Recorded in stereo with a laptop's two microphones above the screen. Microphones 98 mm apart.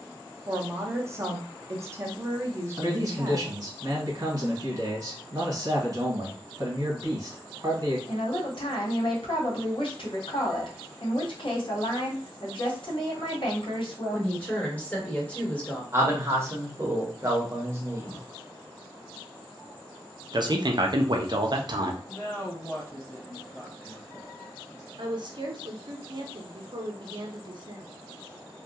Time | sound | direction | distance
0.5 | a woman speaking | 30° right (ahead or behind) | 0.6 m
2.8 | a man speaking | 35° right (ahead or behind) | 1.5 m
8.1 | a woman speaking | 60° left (ahead or behind) | 1.1 m
14.1 | a woman speaking | 15° left (ahead or behind) | 1.4 m
15.9 | a man speaking | 30° right (ahead or behind) | 1.1 m
20.3 | a man speaking | 50° right (ahead or behind) | 0.6 m
22.0 | a woman speaking | 30° left (ahead or behind) | 1.0 m
25.0 | a woman speaking | 55° right (ahead or behind) | 0.6 m